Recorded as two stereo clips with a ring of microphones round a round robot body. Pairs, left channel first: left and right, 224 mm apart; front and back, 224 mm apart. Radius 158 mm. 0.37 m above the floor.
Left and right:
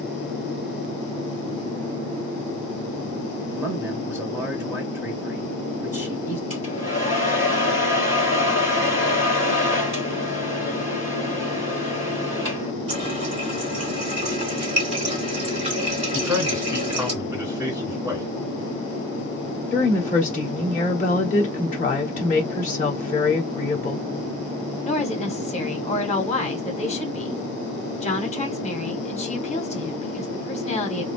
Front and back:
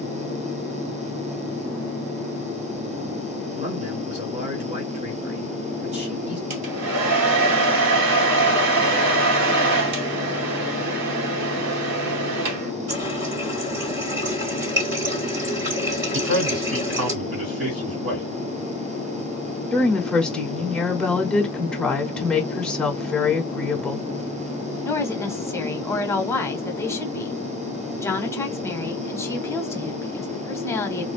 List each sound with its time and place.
3.5 s a man speaking: 160° right, 1.0 m
6.5 s a hair dryer: 165° right, 0.5 m
12.9 s a running tap: 135° right, 1.5 m
16.1 s a man speaking: 165° right, 1.7 m
19.7 s a woman speaking: 85° left, 1.0 m
24.9 s a woman speaking: 70° left, 0.9 m